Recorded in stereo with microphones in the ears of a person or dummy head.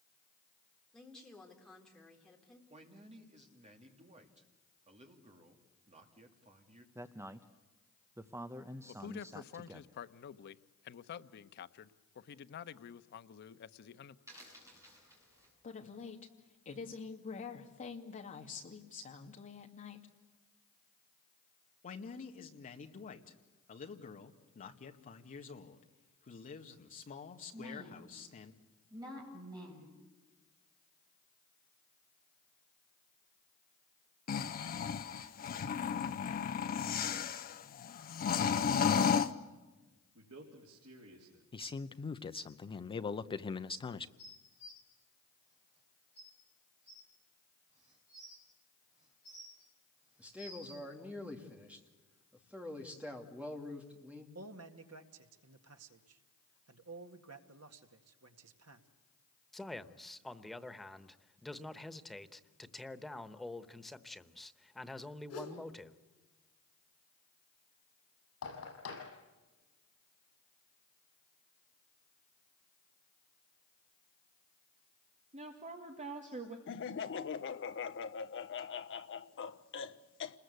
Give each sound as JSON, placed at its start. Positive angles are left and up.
{"t": 0.9, "sound": "a woman speaking", "side_deg": 0, "distance_m": 3.5}
{"t": 2.7, "sound": "a man speaking", "side_deg": -35, "distance_m": 2.5}
{"t": 7.0, "sound": "a man speaking", "side_deg": -10, "distance_m": 0.7}
{"t": 8.9, "sound": "a man speaking", "side_deg": 60, "distance_m": 0.9}
{"t": 14.3, "sound": "a crack", "side_deg": -15, "distance_m": 8.0}
{"t": 15.6, "sound": "a woman speaking", "side_deg": 40, "distance_m": 2.5}
{"t": 21.8, "sound": "a man speaking", "side_deg": 40, "distance_m": 1.9}
{"t": 27.5, "sound": "a woman speaking", "side_deg": -20, "distance_m": 8.0}
{"t": 34.3, "sound": "snoring", "side_deg": 45, "distance_m": 0.9}
{"t": 40.1, "sound": "a man speaking", "side_deg": -80, "distance_m": 3.5}
{"t": 41.5, "sound": "a man speaking", "side_deg": 30, "distance_m": 0.8}
{"t": 44.2, "sound": "dishes clattering", "side_deg": -35, "distance_m": 4.5}
{"t": 50.2, "sound": "a man speaking", "side_deg": -5, "distance_m": 3.0}
{"t": 54.4, "sound": "a man speaking", "side_deg": -80, "distance_m": 2.0}
{"t": 59.5, "sound": "a man speaking", "side_deg": 0, "distance_m": 1.1}
{"t": 65.3, "sound": "a whoosh", "side_deg": 85, "distance_m": 5.0}
{"t": 68.4, "sound": "knocking", "side_deg": 85, "distance_m": 8.0}
{"t": 75.3, "sound": "a woman speaking", "side_deg": -40, "distance_m": 1.7}
{"t": 76.7, "sound": "laughter", "side_deg": 60, "distance_m": 1.0}